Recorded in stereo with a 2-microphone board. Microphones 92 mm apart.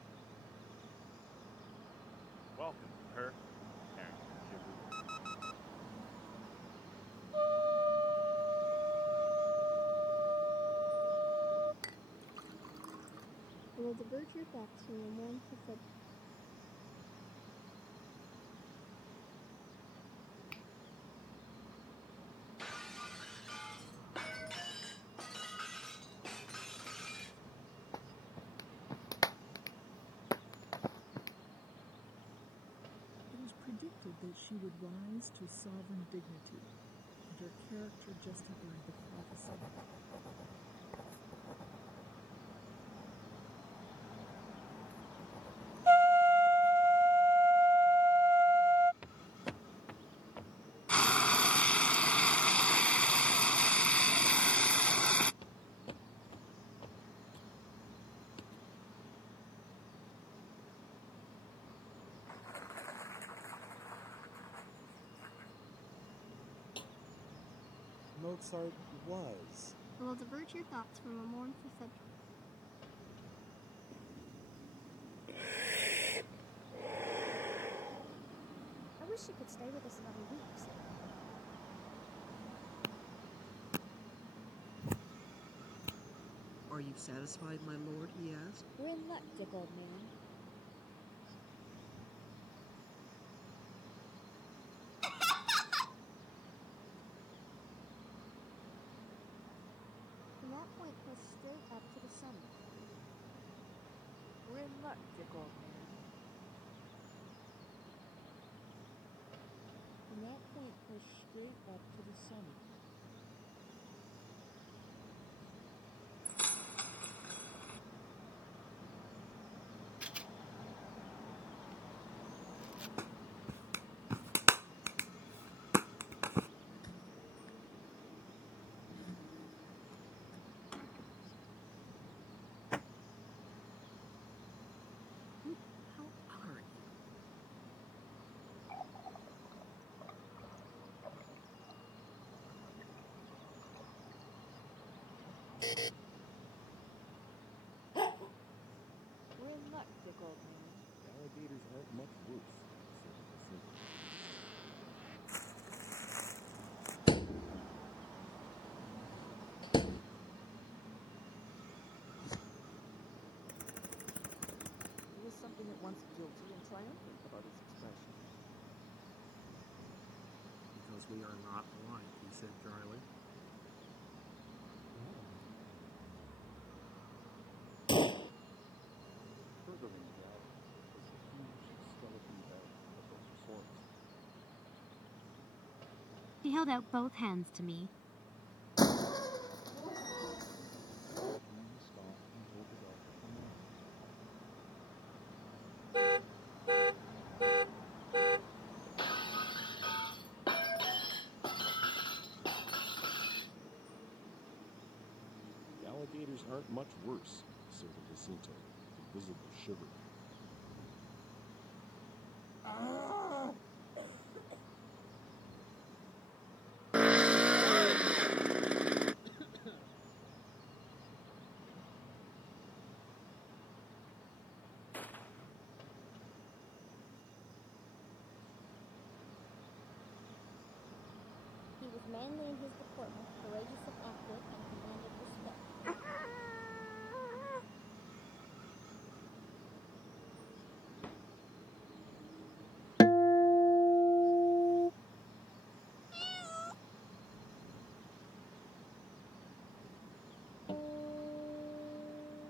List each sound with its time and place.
2.6 s a man speaking: 15° left (ahead or behind)
4.9 s an alarm clock: 10° left (ahead or behind)
7.3 s a trumpet: 60° right (ahead or behind)
11.8 s a clink: 45° right (ahead or behind)
13.8 s a woman speaking: 35° left (ahead or behind)
20.5 s a finger snap: 10° left (ahead or behind)
22.6 s breaking glass: 5° left (ahead or behind)
27.9 s a clap: 45° left (ahead or behind)
33.3 s a woman speaking: 25° right (ahead or behind)
38.9 s writing: 25° left (ahead or behind)
45.9 s a trumpet: 30° right (ahead or behind)
49.0 s footsteps: 15° right (ahead or behind); by 50.6 s 20° left (ahead or behind)
50.9 s frying: 15° left (ahead or behind)
55.4 s footsteps: 90° left; by 58.6 s 80° left
62.3 s crushing: 35° left (ahead or behind)
66.8 s a snare drum: 70° left (ahead or behind)
68.2 s a man speaking: 35° right (ahead or behind)
70.0 s a woman speaking: 5° left (ahead or behind)
73.9 s breathing: 30° right (ahead or behind)
79.0 s a woman speaking: centre (ahead or behind)
82.8 s a clap: 35° right (ahead or behind)
86.7 s a woman speaking: 5° right (ahead or behind)
88.8 s a woman speaking: 60° left (ahead or behind)
95.0 s laughter: 5° right (ahead or behind)
100.4 s a woman speaking: 55° right (ahead or behind)
104.5 s a woman speaking: 30° right (ahead or behind)
110.1 s a woman speaking: 70° left (ahead or behind)
116.2 s keys jangling: 20° left (ahead or behind)
120.0 s a rattle: 15° right (ahead or behind)
123.0 s a clap: 30° right (ahead or behind)
126.8 s a squeak: 50° left (ahead or behind)
130.7 s a drawer: 10° left (ahead or behind)
135.4 s a man speaking: 20° right (ahead or behind)
138.7 s a running tap: 35° left (ahead or behind)
145.6 s a buzzer: 50° left (ahead or behind)
147.9 s a dog barking: 65° left (ahead or behind)
149.4 s a woman speaking: 80° right
150.9 s a man speaking: 25° left (ahead or behind)
153.7 s a zipper: 15° right (ahead or behind)
155.3 s crumpling: 35° left (ahead or behind)
157.1 s a thud: 70° left (ahead or behind)
162.2 s tearing paper: 45° left (ahead or behind)
163.5 s typing on a keyboard: 15° right (ahead or behind)
165.2 s a woman speaking: 45° left (ahead or behind)
170.8 s a man speaking: 30° right (ahead or behind)
174.8 s a zipper: 60° right (ahead or behind)
177.9 s a gunshot: 65° left (ahead or behind)
179.7 s a man speaking: 80° right
186.4 s a woman speaking: 10° right (ahead or behind)
188.8 s a door slam: 50° left (ahead or behind)
191.5 s a man speaking: 80° left
195.9 s an alarm: 60° right (ahead or behind)
199.0 s breaking glass: 65° left (ahead or behind)
205.7 s a man speaking: 10° right (ahead or behind)
212.6 s a shout: 40° left (ahead or behind)
213.9 s a cough: 85° right
216.9 s a drill: 15° right (ahead or behind)
219.2 s a cough: 55° left (ahead or behind)
224.9 s a gunshot: 20° left (ahead or behind)
231.8 s a woman speaking: 20° left (ahead or behind)
235.8 s a scream: 20° left (ahead or behind)
241.0 s a thud: 15° left (ahead or behind)
243.0 s a guitar: 50° left (ahead or behind)
246.1 s a cat meowing: 5° left (ahead or behind)
250.7 s a guitar: 70° left (ahead or behind)